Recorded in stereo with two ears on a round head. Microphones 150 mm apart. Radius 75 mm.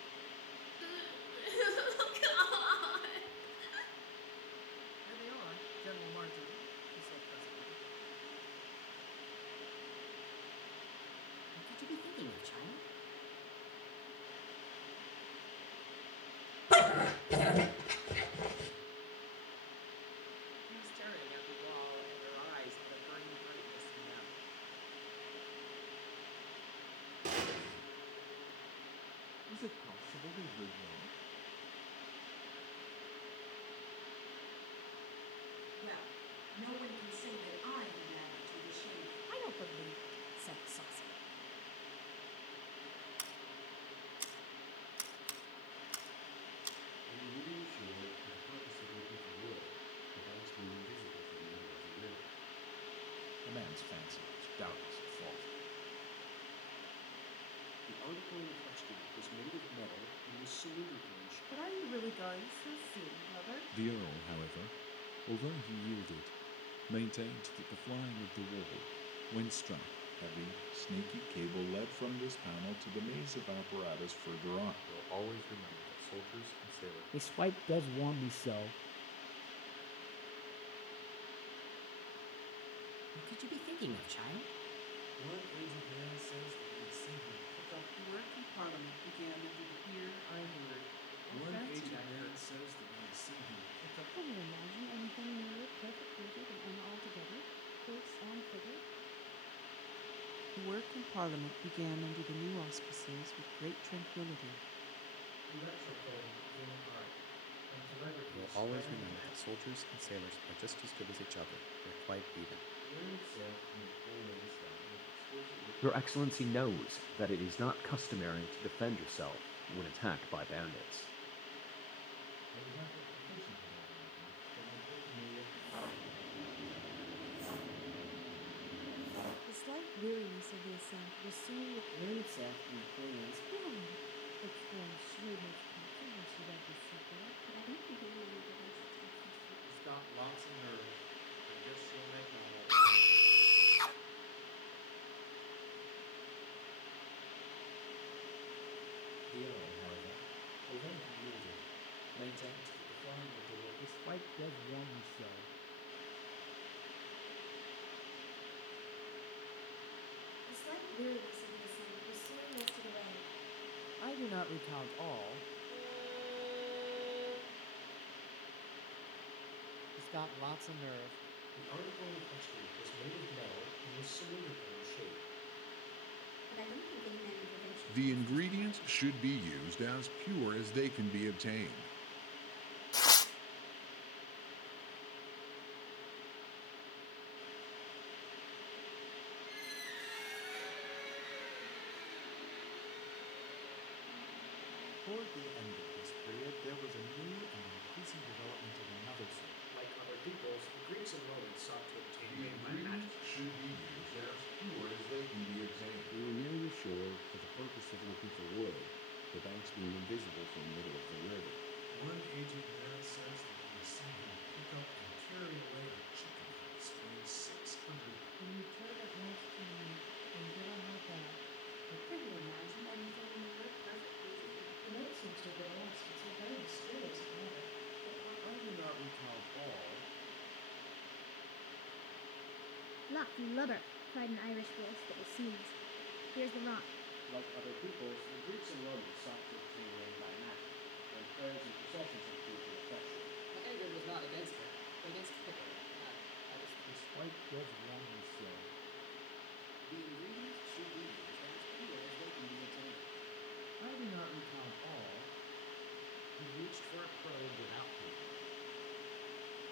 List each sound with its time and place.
0.8 s crying: 85° left, 4 m
5.1 s a man speaking: 80° left, 2.5 m
11.6 s a woman speaking: 75° left (ahead or behind), 2.5 m
16.7 s a dog barking: 50° left (ahead or behind), 2.5 m
20.7 s a woman speaking: 85° right, 3 m
27.2 s a gunshot: 50° right (ahead or behind), 5.5 m
29.5 s a man speaking: 5° right (ahead or behind), 1.5 m
35.8 s a woman speaking: 85° right, 9 m
39.3 s a woman speaking: centre (ahead or behind), 2.0 m
43.2 s scissors: 10° right (ahead or behind), 1.7 m
47.1 s a man speaking: 60° left (ahead or behind), 8 m
53.5 s a man speaking: 20° right (ahead or behind), 2 m
57.9 s a man speaking: 40° left (ahead or behind), 2.5 m
61.5 s a woman speaking: 10° left (ahead or behind), 2.5 m
63.7 s a man speaking: 45° left (ahead or behind), 0.7 m
70.2 s a man speaking: 35° right (ahead or behind), 1.5 m
74.8 s a man speaking: 10° left (ahead or behind), 2 m
77.1 s a man speaking: 40° left (ahead or behind), 0.6 m
83.2 s a woman speaking: 80° right, 2.0 m
85.2 s a man speaking: 15° right (ahead or behind), 4.5 m
88.0 s a woman speaking: 85° left, 3.5 m
89.8 s a woman speaking: 70° left (ahead or behind), 3.5 m
91.3 s a man speaking: 70° left (ahead or behind), 3 m
94.1 s a woman speaking: 30° right (ahead or behind), 0.9 m
100.6 s a woman speaking: 20° right (ahead or behind), 0.6 m
105.5 s a man speaking: 80° right, 7 m
108.3 s a man speaking: 50° right (ahead or behind), 1.0 m
112.8 s a man speaking: 35° right (ahead or behind), 6.5 m
115.8 s a man speaking: 10° left (ahead or behind), 0.6 m
122.5 s a man speaking: 45° right (ahead or behind), 6.5 m
125.5 s footsteps: centre (ahead or behind), 5 m; by 129.4 s 45° right (ahead or behind), 3.5 m
129.5 s a woman speaking: 35° right (ahead or behind), 1.2 m
131.9 s a man speaking: 40° right (ahead or behind), 2.5 m
133.5 s a woman speaking: 25° right (ahead or behind), 1.0 m
137.5 s a woman speaking: 75° left (ahead or behind), 3.5 m
139.7 s a man speaking: 85° right, 3 m
142.7 s a scream: 20° left (ahead or behind), 0.6 m
149.3 s a man speaking: 40° left (ahead or behind), 6.5 m
153.8 s a man speaking: 70° left (ahead or behind), 0.8 m
160.5 s a woman speaking: 80° left, 6.5 m
162.2 s a pop: 35° right (ahead or behind), 0.5 m
164.0 s a man speaking: 30° left (ahead or behind), 1.0 m
165.7 s a violin: 25° right (ahead or behind), 5 m
170.0 s a man speaking: 40° right (ahead or behind), 0.9 m
171.6 s a man speaking: 25° left (ahead or behind), 5 m
176.5 s a woman speaking: 60° left (ahead or behind), 7.5 m
177.9 s a man speaking: 55° right (ahead or behind), 0.6 m
182.9 s tearing paper: 25° left (ahead or behind), 0.6 m
189.5 s a squeak: centre (ahead or behind), 6 m
195.1 s a man speaking: 20° left (ahead or behind), 2 m
199.7 s a man speaking: 85° left, 5.5 m
202.2 s a man speaking: 15° right (ahead or behind), 7.5 m
206.1 s a man speaking: 45° left (ahead or behind), 1.3 m
211.9 s a man speaking: 85° right, 5.5 m
218.4 s a woman speaking: 10° right (ahead or behind), 7 m
222.1 s a woman speaking: 15° right (ahead or behind), 5.5 m
224.8 s a woman speaking: 55° left (ahead or behind), 8 m
228.4 s a man speaking: 50° right (ahead or behind), 3.5 m
233.1 s a woman speaking: 70° left (ahead or behind), 0.6 m
237.3 s a man speaking: 35° right (ahead or behind), 3.5 m
243.5 s a man speaking: 30° right (ahead or behind), 6 m
246.9 s a man speaking: 60° right (ahead or behind), 1.4 m
249.8 s a man speaking: 50° left (ahead or behind), 3 m
253.8 s a man speaking: 45° right (ahead or behind), 2.5 m
256.4 s a man speaking: 85° left, 3.5 m